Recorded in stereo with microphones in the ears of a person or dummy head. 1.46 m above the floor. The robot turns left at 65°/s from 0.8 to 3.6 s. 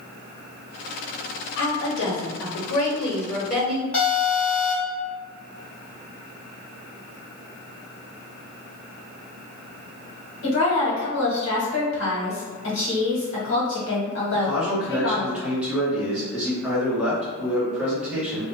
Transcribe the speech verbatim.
Half a dozen of the great leaves were bending. He brought out a couple of Strasbourg pies, a cheese, a cold chicken, a loaf. The causal connection between two ideas is either left without presentation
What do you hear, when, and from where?
1.6 s a woman speaking: 135° left, 1.1 m; by 3.8 s 5° left, 1.1 m
3.9 s an alarm: 10° left (ahead or behind), 1.0 m
10.4 s a woman speaking: 85° left, 1.2 m
14.3 s a man speaking: 15° right (ahead or behind), 0.9 m